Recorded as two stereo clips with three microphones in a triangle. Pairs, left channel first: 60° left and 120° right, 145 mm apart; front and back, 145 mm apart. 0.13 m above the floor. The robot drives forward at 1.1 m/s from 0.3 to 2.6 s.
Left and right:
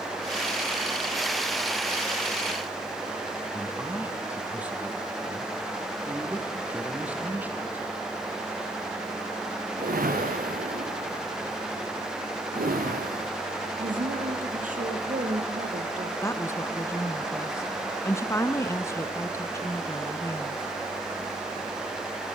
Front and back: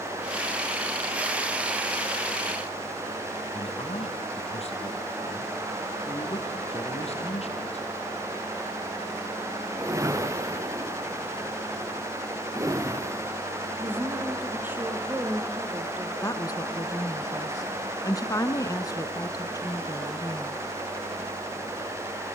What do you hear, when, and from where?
3.5 s a man speaking: 40° right, 5 m
9.8 s a whoosh: 110° right, 3 m
13.8 s a woman speaking: 105° right, 4.5 m
16.2 s a woman speaking: 20° left, 1.2 m